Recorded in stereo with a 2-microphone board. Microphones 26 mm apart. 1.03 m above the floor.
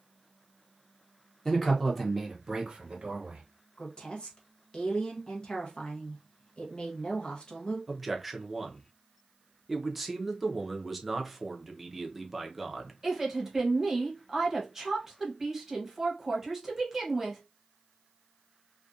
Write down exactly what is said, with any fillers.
Then a couple of them made a break from the doorway. Grotesque, alien, and terrifying. It made no hostile move. Objection one. It would seem that the woman was not formed immediately by God. If it had been me, I'd have chopped the beast in four quarters to begin with.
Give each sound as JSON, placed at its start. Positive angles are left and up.
{"t": 1.4, "sound": "a man speaking", "side_deg": 25, "distance_m": 1.0}
{"t": 3.8, "sound": "a woman speaking", "side_deg": 40, "distance_m": 0.8}
{"t": 7.9, "sound": "a man speaking", "side_deg": -5, "distance_m": 0.6}
{"t": 13.0, "sound": "a woman speaking", "side_deg": -20, "distance_m": 0.9}